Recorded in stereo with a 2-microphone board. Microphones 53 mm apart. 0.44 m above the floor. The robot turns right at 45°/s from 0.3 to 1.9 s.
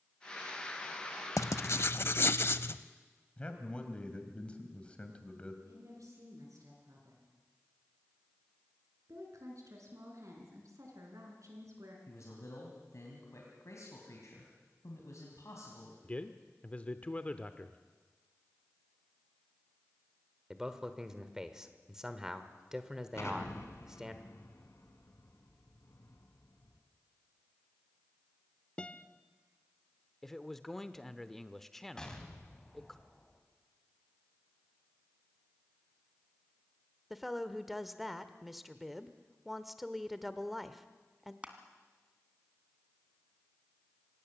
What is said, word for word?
It happened one day that Vincent was sent to the bed. Have you ever seen my stepfather? Billy clenched her small hands and set her around Jane Square. He was a little, thin, quite graceful creature whom it was impossible to. Did and visited two other doctors. They both look things in the face, and somehow, different as they are, stand. If it was going to enter the English Channel, it. The fellow who does that, Mister Bibb, wants to lead a double life, and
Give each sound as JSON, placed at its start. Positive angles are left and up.
{"t": 1.4, "sound": "writing", "side_deg": 75, "distance_m": 0.6}
{"t": 3.4, "sound": "a man speaking", "side_deg": 20, "distance_m": 2.5}
{"t": 5.7, "sound": "a woman speaking", "side_deg": -80, "distance_m": 6.5}
{"t": 9.1, "sound": "a woman speaking", "side_deg": -70, "distance_m": 5.0}
{"t": 12.1, "sound": "a man speaking", "side_deg": 65, "distance_m": 3.5}
{"t": 16.0, "sound": "a man speaking", "side_deg": 25, "distance_m": 0.8}
{"t": 20.5, "sound": "a man speaking", "side_deg": -10, "distance_m": 1.5}
{"t": 23.1, "sound": "an explosion", "side_deg": 60, "distance_m": 2.5}
{"t": 28.8, "sound": "a guitar", "side_deg": 20, "distance_m": 0.7}
{"t": 30.2, "sound": "a man speaking", "side_deg": 5, "distance_m": 0.9}
{"t": 32.0, "sound": "an explosion", "side_deg": 15, "distance_m": 2.5}
{"t": 37.1, "sound": "a woman speaking", "side_deg": 0, "distance_m": 1.0}
{"t": 41.4, "sound": "crushing", "side_deg": -25, "distance_m": 1.9}